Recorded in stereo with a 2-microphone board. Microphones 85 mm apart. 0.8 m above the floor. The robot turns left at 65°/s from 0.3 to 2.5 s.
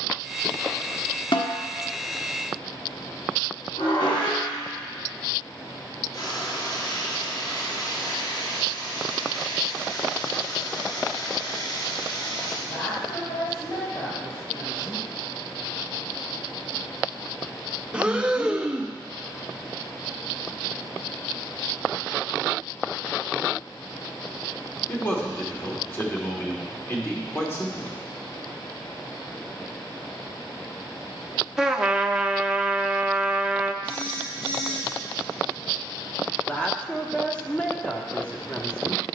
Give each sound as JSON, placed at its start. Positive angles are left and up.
{"t": 1.3, "sound": "a snare drum", "side_deg": 65, "distance_m": 1.2}
{"t": 3.8, "sound": "dishes clattering", "side_deg": 75, "distance_m": 4.5}
{"t": 6.1, "sound": "frying", "side_deg": 55, "distance_m": 3.5}
{"t": 12.7, "sound": "a woman speaking", "side_deg": 70, "distance_m": 3.0}
{"t": 17.9, "sound": "breathing", "side_deg": -10, "distance_m": 0.6}
{"t": 24.9, "sound": "a man speaking", "side_deg": 25, "distance_m": 2.5}
{"t": 31.6, "sound": "a trumpet", "side_deg": -10, "distance_m": 0.8}
{"t": 33.8, "sound": "a phone buzzing", "side_deg": 70, "distance_m": 4.0}
{"t": 36.5, "sound": "a woman speaking", "side_deg": 15, "distance_m": 1.4}